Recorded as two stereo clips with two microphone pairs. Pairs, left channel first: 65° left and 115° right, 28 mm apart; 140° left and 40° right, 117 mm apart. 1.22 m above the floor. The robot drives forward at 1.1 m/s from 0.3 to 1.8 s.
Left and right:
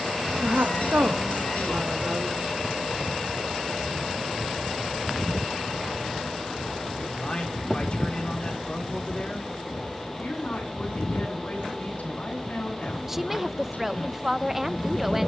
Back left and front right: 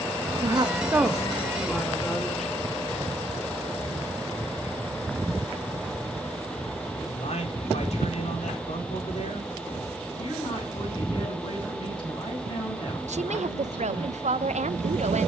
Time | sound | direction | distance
0.4 | a woman speaking | 90° right | 1.5 m
7.0 | a man speaking | 120° left | 4 m
10.2 | a woman speaking | 95° left | 9 m
13.1 | a woman speaking | 40° right | 0.7 m